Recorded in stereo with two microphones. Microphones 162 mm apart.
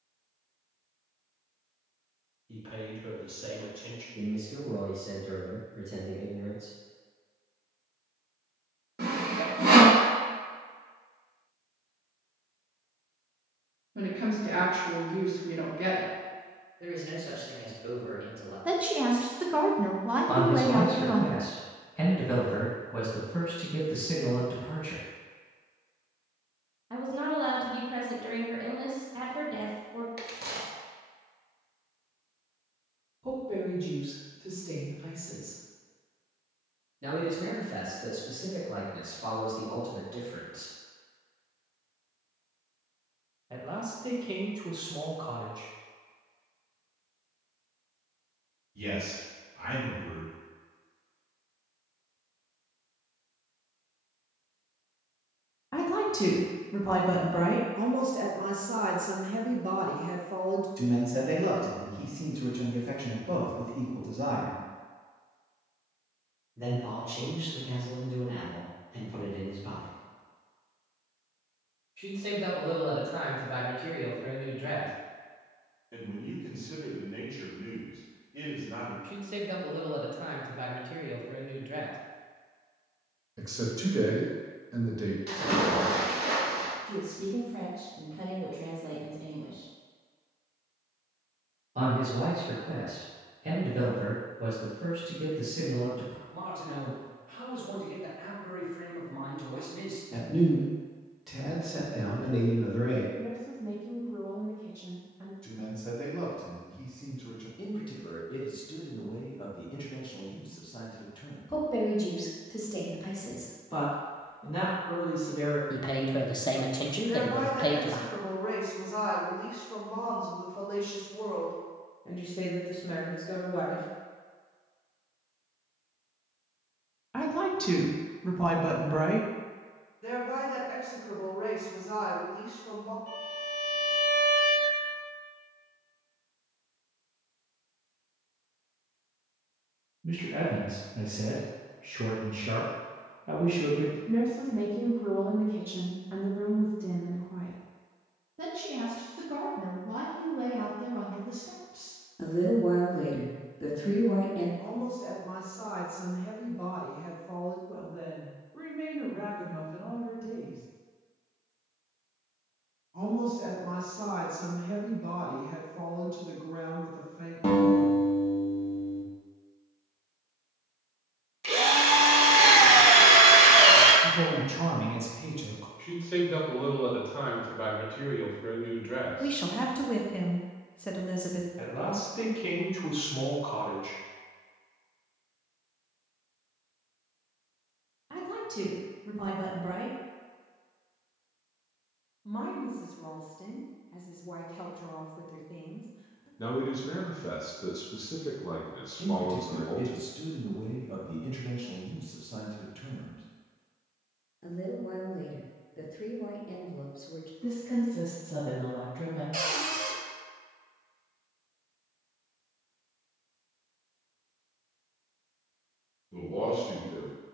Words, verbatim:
He paid her the same attention. Did Miss Gilroy said Durden, pretending ignorance. When it comes to actual use, we don't get it. There is no such thing as over-intellectual Then she asks the gardener why On he his lay out wife's alone. request, Henry de Villefort was the first to give the signal of departure. I was not allowed to be present during her illness, at her death, or Pokeberry juice to stain ices. Now it is manifest that specific likeness follows the ultimate difference. At last they came to a small cottage. Yes, I am a bird. I'd like to, replied Button Bright. Almost at my side, some heavy body had followed. Two men said they loved him, and he seemed to return the affection of both with equal desire. Then Paul changed the castle into an apple and put it in his pocket. She'd saved up a little at a time to buy material for a new dress. And when you consider the nature of news, it is not a... She'd saved up a little at a time to buy material for a new dress. Except today and the date. She would speak in French, and cutting would translate into English. On his wife's request, Henry de Villefort was the first to give the signal of departure. Martineau, how is one to get that Atterbury frame of mine to Westminster? At noon, Tad sat down and ate another egg. Nurse was making gruel in the kitchen, and two men said they loved him, and he seemed to return. In particular, it has stood in the way of the international use of scientific terms. Pokeberry juice to stain ices. But in that early severity, he paid her the same attention that he would have paid to the execrable race was I, released from bonds of the fallacious world. And you say that this man has got a wife? I'd like to, replied Button Bright. Thereby that execrable race was I, released from bonds. Mister Evans, I said, short and sharp, I wish you a good... Nurse was making gruel in the kitchen, and the room was dim and quiet. Then she asked the gardener why he lay out there under the steps. A little while later, the three white and almost at my side, some heavy body had followed. Well then, remain a ragamuffin all your days. Almost at my side, some heavy body had fallen to the ground with a faint moan. Equally charming as Peter. She'd saved up a little at a time to buy material for a new dress. We shall have to whip him, said Elizabeth. At last they came to a small cottage. I'd like to, replied Button Bright. My Missus Ralston, as his wife helped her off with her things. Now it is manifest that specific likeness in follows the ultimate. It has stood in the way of the international use of scientific terms. A little while later, the three white envelopes were... This consists of an electromagnetic... The lawsuit that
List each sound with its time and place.
2.5 s a man speaking: 30° right (ahead or behind), 1.4 m
4.2 s a man speaking: 40° right (ahead or behind), 1.2 m
9.0 s sawing: 75° right (ahead or behind), 1.0 m
13.9 s a woman speaking: 80° right, 1.3 m
16.8 s a man speaking: 70° right (ahead or behind), 1.6 m
18.6 s a woman speaking: 10° right (ahead or behind), 0.5 m
20.3 s a man speaking: 10° left (ahead or behind), 1.4 m
26.9 s a woman speaking: 25° right (ahead or behind), 0.9 m
30.2 s a crack: 75° right (ahead or behind), 0.7 m
33.2 s a woman speaking: 35° right (ahead or behind), 1.6 m
37.0 s a man speaking: 50° right (ahead or behind), 1.6 m
43.5 s a man speaking: 25° right (ahead or behind), 0.8 m
48.8 s a man speaking: 70° right (ahead or behind), 1.7 m
55.7 s a woman speaking: 20° left (ahead or behind), 0.6 m
57.8 s a woman speaking: 50° right (ahead or behind), 0.6 m
60.8 s a man speaking: 70° right (ahead or behind), 1.1 m
66.6 s a man speaking: 15° right (ahead or behind), 2.0 m
72.0 s a man speaking: 15° right (ahead or behind), 2.0 m
75.9 s a man speaking: 20° right (ahead or behind), 1.9 m
79.0 s a man speaking: 50° right (ahead or behind), 0.7 m
83.4 s a man speaking: 20° right (ahead or behind), 0.9 m
85.3 s a splash: 75° right (ahead or behind), 1.3 m
86.8 s a woman speaking: 75° right (ahead or behind), 1.0 m
91.8 s a man speaking: 45° right (ahead or behind), 1.0 m
96.3 s a man speaking: 60° right (ahead or behind), 1.8 m
100.1 s a man speaking: centre (ahead or behind), 1.7 m
103.2 s a woman speaking: 15° right (ahead or behind), 0.7 m
105.4 s a man speaking: 5° left (ahead or behind), 1.9 m
107.6 s a man speaking: 30° left (ahead or behind), 0.9 m
111.5 s a woman speaking: 20° left (ahead or behind), 1.0 m
113.7 s a woman speaking: 35° left (ahead or behind), 1.8 m
115.7 s a man speaking: 25° left (ahead or behind), 0.5 m
117.1 s a woman speaking: 15° left (ahead or behind), 1.2 m
122.0 s a woman speaking: 30° left (ahead or behind), 0.9 m
127.1 s a woman speaking: 5° left (ahead or behind), 0.7 m
130.0 s a woman speaking: 40° left (ahead or behind), 1.5 m
133.1 s a violin: 60° left (ahead or behind), 1.1 m
140.0 s a man speaking: 50° right (ahead or behind), 0.7 m
144.1 s a woman speaking: 10° right (ahead or behind), 0.8 m
148.4 s a woman speaking: 55° right (ahead or behind), 0.8 m
152.2 s a woman speaking: 30° left (ahead or behind), 1.0 m
154.6 s a woman speaking: 15° left (ahead or behind), 1.2 m
157.7 s a woman speaking: 15° left (ahead or behind), 0.9 m
162.9 s a woman speaking: 55° right (ahead or behind), 1.2 m
167.4 s a guitar: 40° left (ahead or behind), 0.8 m
171.4 s a drill: 40° right (ahead or behind), 0.6 m
174.0 s a man speaking: 40° right (ahead or behind), 0.8 m
175.8 s a man speaking: 10° left (ahead or behind), 1.1 m
179.2 s a woman speaking: 5° left (ahead or behind), 0.6 m
181.6 s a man speaking: 35° left (ahead or behind), 1.0 m
188.1 s a woman speaking: 25° right (ahead or behind), 1.0 m
192.2 s a woman speaking: 30° left (ahead or behind), 0.7 m
196.4 s a man speaking: 20° left (ahead or behind), 0.5 m
199.0 s a man speaking: 35° right (ahead or behind), 1.0 m
204.4 s a woman speaking: 60° left (ahead or behind), 0.8 m
207.4 s a woman speaking: 40° left (ahead or behind), 1.8 m
209.3 s a cupboard door: 55° right (ahead or behind), 0.7 m
216.1 s a man speaking: 35° left (ahead or behind), 1.6 m